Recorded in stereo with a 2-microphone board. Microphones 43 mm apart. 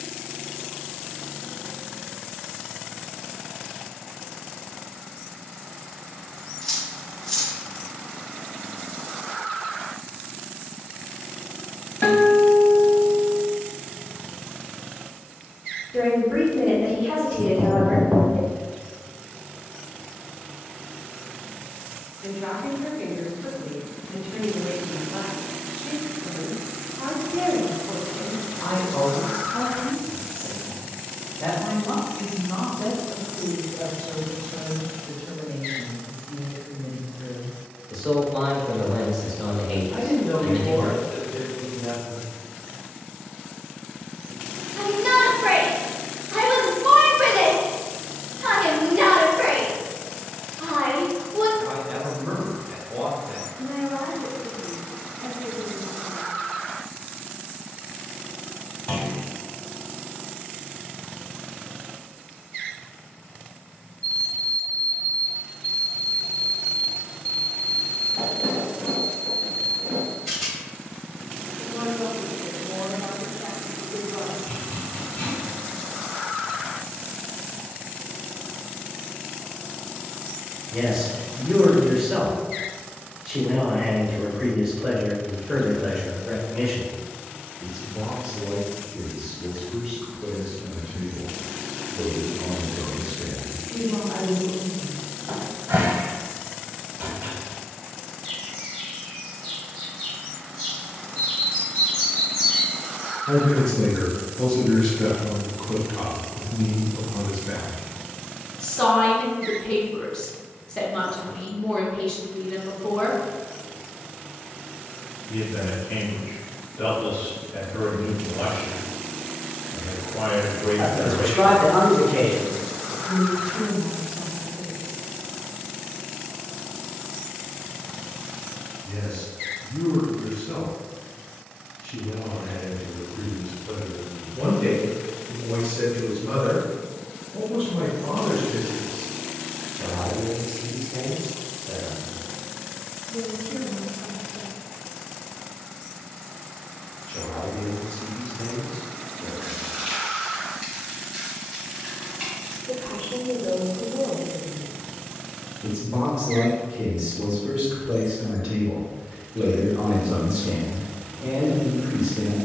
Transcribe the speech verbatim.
During the brief minute that he hesitated, however, Contracting her fingers quickly and turning away from the glass, she exclaimed, "How dare you, Fortune? I always tell people," said Beth, "that my luck is not best approved of so determined determination as you have committed through." The soul flying from the lens has gone to Hades. I didn't know before that it was nothing. I'm not afraid. I was born for this. I am not afraid. I was... Why, that was murder. That walk then. When I arrived at Sydney, everything was calm. Would one love to hear more about the chapter you've been writing? Yes, you're yourself, she went on, adding to her previous pleasure the further pleasure of recognition. It's a box-like case was first placed on a table, loaded on a drum stand. Meanwhile, I will look into it. Five minutes later, Elsevier stepped onto the cliff-top with me upon his back. "Sign the papers," said Montoni, more impatiently than before. He had been at Cambridge, doubtless had heard Newton lecture, and had acquired a great veneration. As was prescribed on these occasions. There were tear marks on my face. Yes, you're yourself, she went on, adding to her previous pleasure. One day, the boy said to his mother, "What was my father's business?" "Shall I witness these things?" said her mother. "There were tear marks on his face." "Shall I be able to see these things?" said her mother. The passion was untoward indeed. Its box-like case was first placed on a table, later on its own stand, and the priest in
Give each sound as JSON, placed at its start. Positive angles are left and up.
{"t": 6.6, "sound": "cutlery clinking", "side_deg": 10, "distance_m": 0.5}
{"t": 12.0, "sound": "a guitar", "side_deg": 55, "distance_m": 0.7}
{"t": 15.9, "sound": "a woman speaking", "side_deg": 10, "distance_m": 1.0}
{"t": 17.4, "sound": "knocking", "side_deg": -25, "distance_m": 0.7}
{"t": 22.2, "sound": "a woman speaking", "side_deg": -10, "distance_m": 1.7}
{"t": 28.6, "sound": "a woman speaking", "side_deg": 50, "distance_m": 1.2}
{"t": 32.8, "sound": "a woman speaking", "side_deg": 35, "distance_m": 1.0}
{"t": 37.9, "sound": "a man speaking", "side_deg": 5, "distance_m": 1.3}
{"t": 39.9, "sound": "a man speaking", "side_deg": 15, "distance_m": 1.6}
{"t": 44.8, "sound": "a shout", "side_deg": -5, "distance_m": 1.2}
{"t": 51.6, "sound": "a man speaking", "side_deg": -20, "distance_m": 0.8}
{"t": 53.6, "sound": "a woman speaking", "side_deg": 40, "distance_m": 1.1}
{"t": 58.9, "sound": "a clunk", "side_deg": 30, "distance_m": 1.7}
{"t": 64.0, "sound": "an alarm clock", "side_deg": 20, "distance_m": 1.6}
{"t": 70.3, "sound": "a rattle", "side_deg": 5, "distance_m": 0.9}
{"t": 71.6, "sound": "a woman speaking", "side_deg": -15, "distance_m": 0.8}
{"t": 74.5, "sound": "a zipper", "side_deg": 35, "distance_m": 1.7}
{"t": 80.7, "sound": "a man speaking", "side_deg": -5, "distance_m": 1.4}
{"t": 87.6, "sound": "a man speaking", "side_deg": -10, "distance_m": 1.2}
{"t": 93.7, "sound": "a woman speaking", "side_deg": 50, "distance_m": 1.3}
{"t": 95.3, "sound": "a cupboard door", "side_deg": -55, "distance_m": 0.6}
{"t": 98.2, "sound": "a bird", "side_deg": 5, "distance_m": 1.9}
{"t": 103.3, "sound": "a man speaking", "side_deg": 15, "distance_m": 1.2}
{"t": 108.6, "sound": "a woman speaking", "side_deg": 20, "distance_m": 0.7}
{"t": 115.3, "sound": "a man speaking", "side_deg": 40, "distance_m": 1.2}
{"t": 120.8, "sound": "a man speaking", "side_deg": 0, "distance_m": 0.9}
{"t": 123.0, "sound": "a woman speaking", "side_deg": -10, "distance_m": 1.3}
{"t": 128.8, "sound": "a man speaking", "side_deg": 25, "distance_m": 1.7}
{"t": 134.3, "sound": "a man speaking", "side_deg": 15, "distance_m": 1.4}
{"t": 139.7, "sound": "a man speaking", "side_deg": -20, "distance_m": 1.2}
{"t": 143.1, "sound": "a woman speaking", "side_deg": 15, "distance_m": 0.8}
{"t": 147.1, "sound": "a man speaking", "side_deg": 35, "distance_m": 0.9}
{"t": 149.4, "sound": "a crack", "side_deg": 0, "distance_m": 1.9}
{"t": 152.7, "sound": "a woman speaking", "side_deg": 25, "distance_m": 1.7}
{"t": 155.6, "sound": "a man speaking", "side_deg": -20, "distance_m": 1.0}